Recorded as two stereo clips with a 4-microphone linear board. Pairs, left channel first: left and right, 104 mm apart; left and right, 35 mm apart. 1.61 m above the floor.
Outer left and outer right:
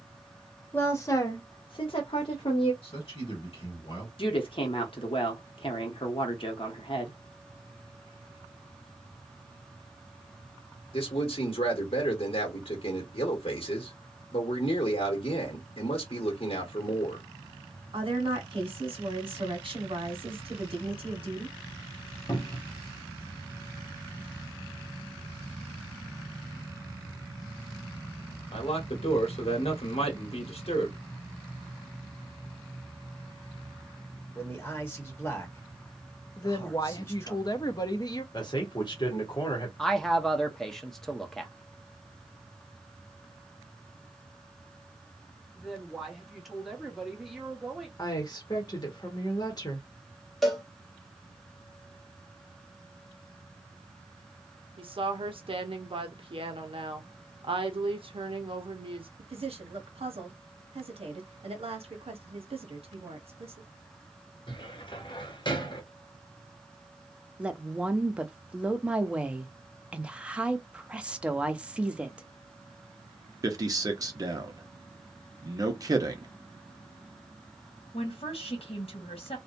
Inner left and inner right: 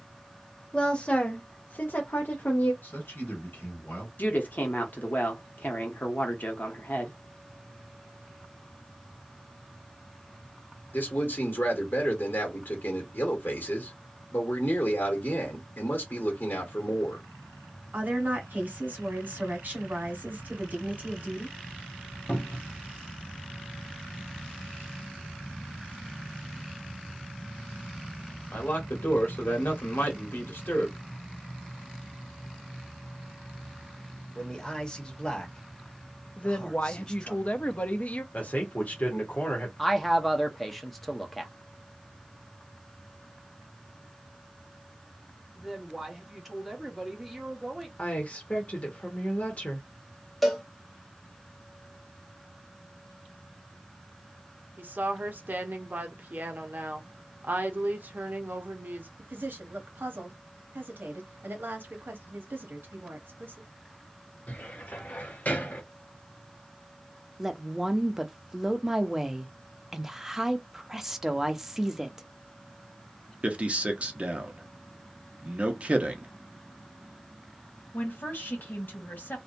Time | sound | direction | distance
0.7 | a woman speaking | 20° left (ahead or behind) | 0.8 m
2.8 | a man speaking | 75° left (ahead or behind) | 1.4 m
4.2 | a woman speaking | 60° left (ahead or behind) | 1.0 m
10.9 | a man speaking | 70° left (ahead or behind) | 1.1 m
17.9 | a woman speaking | 55° right (ahead or behind) | 1.3 m
22.3 | a cupboard door | 50° left (ahead or behind) | 0.7 m
28.5 | a man speaking | 80° left | 1.1 m
34.4 | a man speaking | 25° left (ahead or behind) | 1.1 m
36.4 | a woman speaking | 40° left (ahead or behind) | 0.5 m
38.3 | a man speaking | 45° left (ahead or behind) | 0.9 m
39.8 | a man speaking | 5° left (ahead or behind) | 0.5 m
45.5 | a woman speaking | centre (ahead or behind) | 1.1 m
48.0 | a woman speaking | 40° left (ahead or behind) | 0.9 m
50.4 | a cowbell | centre (ahead or behind) | 0.6 m
54.8 | a woman speaking | 60° right (ahead or behind) | 0.7 m
59.2 | a woman speaking | 75° right (ahead or behind) | 0.9 m
64.5 | a cupboard door | 50° left (ahead or behind) | 0.7 m
67.4 | a woman speaking | 10° right (ahead or behind) | 0.5 m
73.4 | a man speaking | 35° right (ahead or behind) | 0.7 m
77.9 | a woman speaking | 70° left (ahead or behind) | 1.4 m